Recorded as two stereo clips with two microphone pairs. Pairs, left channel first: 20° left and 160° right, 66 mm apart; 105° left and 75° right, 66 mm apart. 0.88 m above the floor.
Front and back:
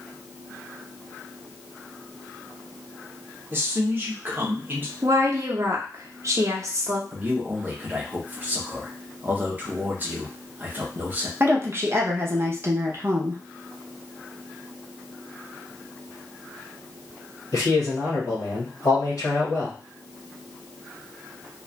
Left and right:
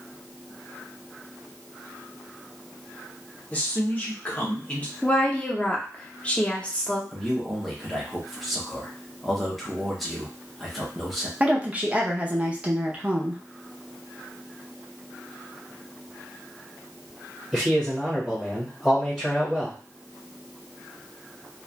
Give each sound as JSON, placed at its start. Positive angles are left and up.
{"t": 3.5, "sound": "a man speaking", "azimuth_deg": 160, "distance_m": 0.9}
{"t": 5.0, "sound": "a woman speaking", "azimuth_deg": 170, "distance_m": 0.8}
{"t": 7.1, "sound": "a man speaking", "azimuth_deg": -165, "distance_m": 0.8}
{"t": 11.4, "sound": "a woman speaking", "azimuth_deg": -135, "distance_m": 0.6}
{"t": 17.5, "sound": "a man speaking", "azimuth_deg": 15, "distance_m": 1.4}